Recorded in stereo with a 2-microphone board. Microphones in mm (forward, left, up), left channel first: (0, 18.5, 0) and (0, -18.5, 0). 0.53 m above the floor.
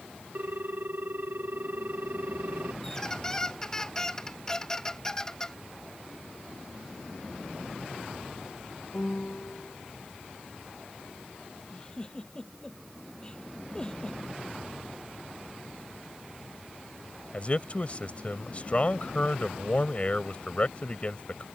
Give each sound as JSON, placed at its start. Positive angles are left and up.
{"t": 0.3, "sound": "a ringtone", "side_deg": -65}
{"t": 2.8, "sound": "a squeak", "side_deg": 15}
{"t": 8.9, "sound": "a piano", "side_deg": 45}
{"t": 11.7, "sound": "a giggle", "side_deg": 20}
{"t": 17.3, "sound": "a man speaking", "side_deg": 35}